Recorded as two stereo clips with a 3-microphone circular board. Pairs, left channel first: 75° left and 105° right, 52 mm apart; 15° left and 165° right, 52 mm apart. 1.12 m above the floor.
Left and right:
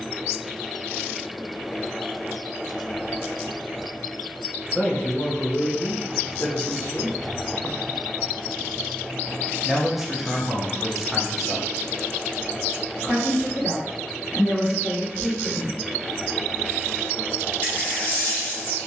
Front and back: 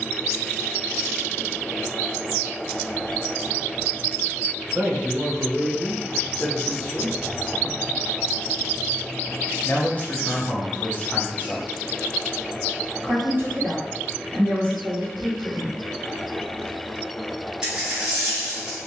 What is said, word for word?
Right, do you want to really set some straight? Now let's return home, for it's time for supper. Carson picked it up, and there was a plate of cake to eat.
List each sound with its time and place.
4.8 s a man speaking: 165° left, 0.6 m; by 7.2 s 50° left, 1.2 m
9.7 s a man speaking: 25° right, 0.6 m
13.0 s a woman speaking: 145° left, 1.0 m
17.6 s a dropped coin: 115° left, 1.4 m